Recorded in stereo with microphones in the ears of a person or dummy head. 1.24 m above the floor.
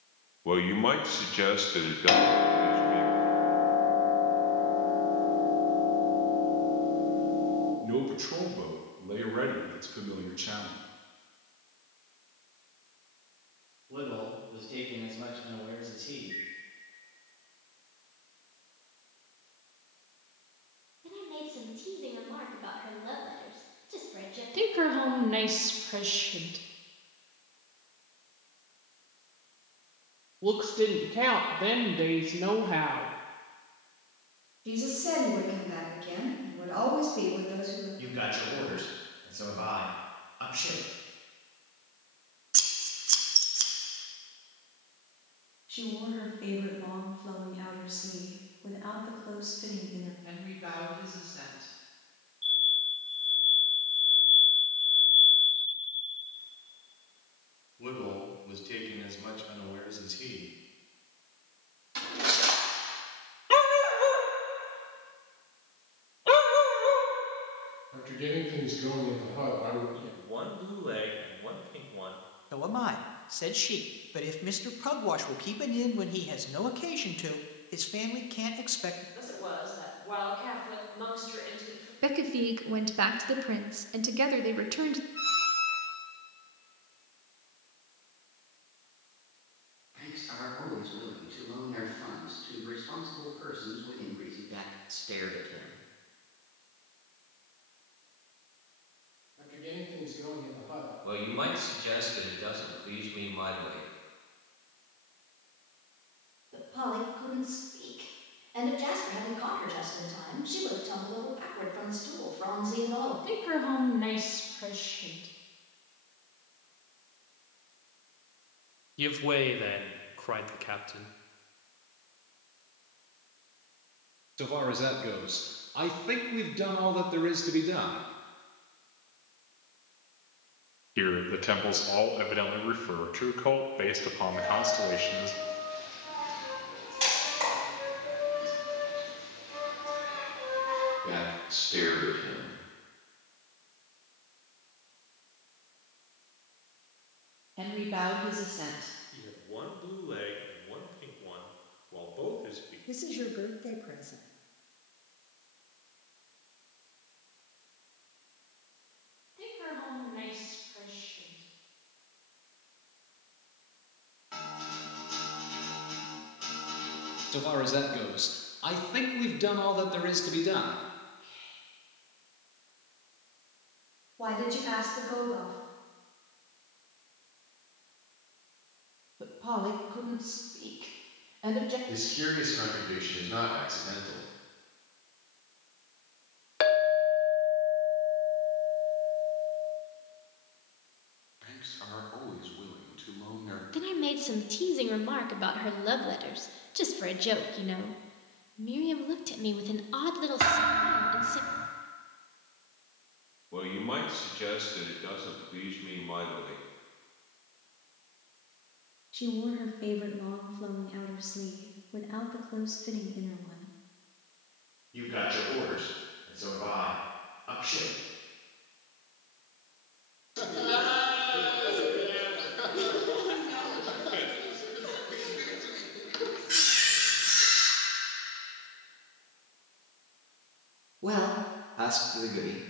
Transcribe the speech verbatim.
Well, you might suggest that it does because maybe No patrol boat lay ready in its familiar channel. Take her home nice, prescient. Looks didn't count them days nohow. After getting things going at the hub, I would. He had one blue leg and one pink one. "So am I," said she, "but if Mister Pugwash will keep an inn when he has no occasion to, his family can't expect—" Thus it was that, while a Catholic amongst her intimate friends, Bécafigue went back to the prince, and together they returned. After getting things going at the hub. Well, you might suggest that it doesn't please me mightily. But Polly couldn't speak, and if Jasper hadn't caught her just in time, she would have tumbled over backward from the stool, Phronsie and all. Take her home nice, prescient. Give way, then, cried the captain. So far as that goes, I think we've done all that there is to be done. Here, the temples all evidently refer to a cult based upon the constellations. Jack stared at him. Henry bowed his assent. He had one blue leg and one pink one, while both his feet... This is your birthday present. Take her home nice, prescient. So far as that goes, I think we've done all that there is to be done. Why did you ask the Gogoth? But Polly couldn't speak, and if Jack... This curious contradiction is not accidental. Banks are always willing to loan their... Then I made some teasing remark about her love letters, just for a joke, you know. Miriam looked at me with an odd little smile and said... Well, you might suggest that it doesn't please me mightily. She wore her favorite long flowing outer sleeve without the close-fitting inner one. You got your orders, and so have I. Up ship. Well, asked the goody,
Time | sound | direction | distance
0.5 | a man speaking | 45° left (ahead or behind) | 0.8 m
2.1 | a piano | 40° left (ahead or behind) | 1.8 m
7.8 | a man speaking | 85° right | 1.3 m
13.9 | a man speaking | 35° right (ahead or behind) | 3.5 m
16.3 | a microwave | centre (ahead or behind) | 4 m
21.0 | a woman speaking | 30° right (ahead or behind) | 1.2 m
24.5 | a woman speaking | 40° right (ahead or behind) | 0.7 m
30.4 | a woman speaking | 25° right (ahead or behind) | 0.5 m
34.6 | a woman speaking | 30° right (ahead or behind) | 2 m
38.0 | a man speaking | 75° right (ahead or behind) | 2 m
42.5 | scissors | 70° right (ahead or behind) | 0.8 m
45.7 | a woman speaking | 15° left (ahead or behind) | 2 m
50.2 | a woman speaking | 25° right (ahead or behind) | 3.5 m
52.4 | an explosion | 30° right (ahead or behind) | 2.5 m
57.8 | a man speaking | 45° left (ahead or behind) | 1.9 m
62.0 | cutlery clinking | 55° right (ahead or behind) | 1.0 m
63.5 | a dog barking | 30° left (ahead or behind) | 1.2 m
67.9 | a man speaking | 35° right (ahead or behind) | 3.5 m
69.9 | a man speaking | 60° right (ahead or behind) | 1.3 m
72.5 | a man speaking | 80° left | 0.8 m
79.2 | a woman speaking | 10° left (ahead or behind) | 3 m
82.0 | a woman speaking | 80° right | 0.6 m
85.1 | a squeak | 15° right (ahead or behind) | 3 m
89.9 | a man speaking | 10° right (ahead or behind) | 3 m
94.5 | a man speaking | 55° right (ahead or behind) | 1.1 m
99.4 | a man speaking | 35° right (ahead or behind) | 3 m
101.0 | a man speaking | 80° right | 1.9 m
106.5 | a woman speaking | 40° right (ahead or behind) | 3 m
113.2 | a woman speaking | 15° left (ahead or behind) | 1.1 m
119.0 | a man speaking | 80° left | 0.7 m
124.4 | a man speaking | 40° right (ahead or behind) | 0.8 m
131.0 | a man speaking | 50° left (ahead or behind) | 0.8 m
134.3 | a dropped coin | 35° right (ahead or behind) | 3.5 m
141.0 | a man speaking | 35° right (ahead or behind) | 4 m
147.6 | a woman speaking | 25° right (ahead or behind) | 0.7 m
149.1 | a man speaking | 60° left (ahead or behind) | 1.4 m
152.9 | a woman speaking | 85° left | 0.8 m
159.4 | a woman speaking | centre (ahead or behind) | 3.5 m
164.3 | a guitar | centre (ahead or behind) | 3 m
167.3 | a man speaking | 40° left (ahead or behind) | 1.2 m
171.2 | whispering | 30° right (ahead or behind) | 3 m
174.2 | a woman speaking | 10° right (ahead or behind) | 3 m
179.2 | a woman speaking | 20° right (ahead or behind) | 0.9 m
181.9 | a man speaking | 55° right (ahead or behind) | 2 m
186.6 | a clink | 45° left (ahead or behind) | 0.8 m
191.4 | a man speaking | 35° left (ahead or behind) | 1.5 m
193.7 | a woman speaking | 35° left (ahead or behind) | 0.8 m
200.4 | a thud | 45° right (ahead or behind) | 1.0 m
203.5 | a man speaking | 10° left (ahead or behind) | 1.6 m
209.1 | a woman speaking | 40° left (ahead or behind) | 1.0 m
214.9 | a man speaking | centre (ahead or behind) | 3.5 m
220.4 | laughter | 30° left (ahead or behind) | 1.3 m
226.5 | a camera shutter | 40° right (ahead or behind) | 3.5 m
231.0 | a man speaking | 55° right (ahead or behind) | 1.5 m